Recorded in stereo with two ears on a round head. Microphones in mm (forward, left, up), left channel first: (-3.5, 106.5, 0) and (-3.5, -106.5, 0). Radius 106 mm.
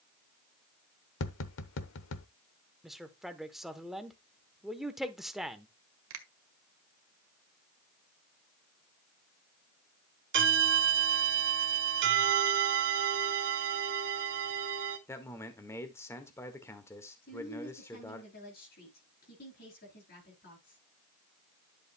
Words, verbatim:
Mister Frederick Sutherland, will you take the stand? That moment, a maid sent by the Countess, who had noticed her daughter the village street, keeping pace with his rapid thoughts.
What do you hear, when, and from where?
1.2 s tapping: 55° left (ahead or behind), 0.9 m
2.8 s a man speaking: centre (ahead or behind), 0.9 m
6.1 s a finger snap: 60° right (ahead or behind), 1.6 m
10.3 s a bell: 50° right (ahead or behind), 1.7 m
15.1 s a man speaking: 10° left (ahead or behind), 1.4 m
17.2 s a woman speaking: 40° left (ahead or behind), 8.5 m